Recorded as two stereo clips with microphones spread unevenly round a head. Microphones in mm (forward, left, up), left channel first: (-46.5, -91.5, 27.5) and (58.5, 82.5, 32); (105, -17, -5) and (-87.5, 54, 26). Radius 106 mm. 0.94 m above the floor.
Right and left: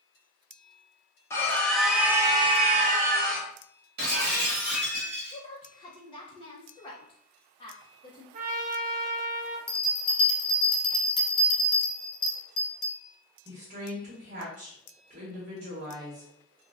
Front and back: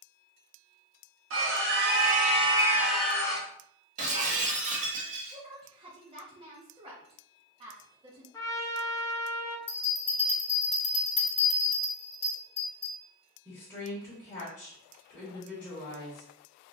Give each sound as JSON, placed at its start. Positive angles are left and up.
{"t": 1.3, "sound": "a scream", "azimuth_deg": 165, "distance_m": 0.9}
{"t": 4.0, "sound": "breaking glass", "azimuth_deg": 105, "distance_m": 0.8}
{"t": 5.3, "sound": "a woman speaking", "azimuth_deg": -145, "distance_m": 0.6}
{"t": 8.3, "sound": "a trumpet", "azimuth_deg": 35, "distance_m": 0.5}
{"t": 9.7, "sound": "a bell", "azimuth_deg": -65, "distance_m": 1.2}
{"t": 13.4, "sound": "a woman speaking", "azimuth_deg": 40, "distance_m": 1.1}